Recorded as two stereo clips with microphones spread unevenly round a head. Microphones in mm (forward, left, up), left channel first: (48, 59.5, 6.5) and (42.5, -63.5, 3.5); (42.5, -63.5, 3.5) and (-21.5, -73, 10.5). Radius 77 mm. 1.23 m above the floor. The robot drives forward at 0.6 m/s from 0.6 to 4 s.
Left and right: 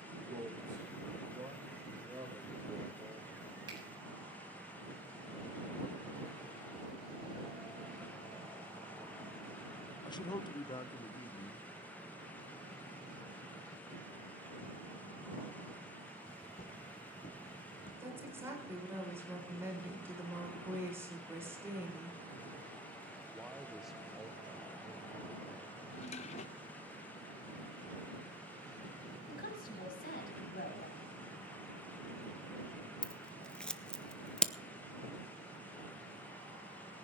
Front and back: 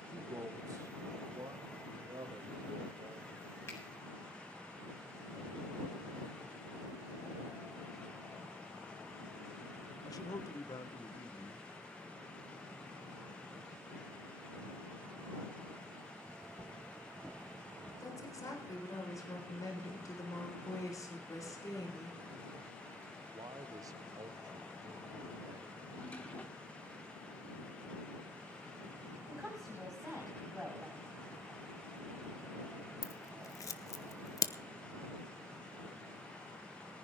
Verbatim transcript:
I should hope to be back in the evening. That's exactly what I was recommending to the Marquês Superstini. Why this The constable said, well,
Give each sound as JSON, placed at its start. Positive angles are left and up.
{"t": 0.1, "sound": "a man speaking", "azimuth_deg": -135, "distance_m": 1.2}
{"t": 3.7, "sound": "a finger snap", "azimuth_deg": -40, "distance_m": 7.0}
{"t": 10.1, "sound": "a man speaking", "azimuth_deg": 35, "distance_m": 0.8}
{"t": 16.2, "sound": "footsteps", "azimuth_deg": 130, "distance_m": 2.5}
{"t": 18.0, "sound": "a woman speaking", "azimuth_deg": -20, "distance_m": 4.5}
{"t": 23.3, "sound": "a man speaking", "azimuth_deg": 180, "distance_m": 0.7}
{"t": 25.9, "sound": "a drawer", "azimuth_deg": 85, "distance_m": 0.6}
{"t": 29.3, "sound": "a woman speaking", "azimuth_deg": 100, "distance_m": 6.5}
{"t": 33.0, "sound": "scissors", "azimuth_deg": 5, "distance_m": 0.9}